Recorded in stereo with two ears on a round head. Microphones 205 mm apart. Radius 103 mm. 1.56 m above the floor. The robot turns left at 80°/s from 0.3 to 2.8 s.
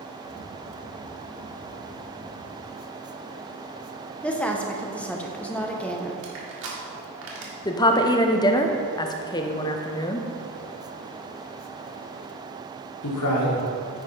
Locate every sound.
4.2 s a woman speaking: 5° left (ahead or behind), 0.7 m
6.2 s crushing: 55° right (ahead or behind), 1.7 m
7.7 s a woman speaking: 15° left (ahead or behind), 0.6 m
13.0 s a man speaking: 75° left (ahead or behind), 1.9 m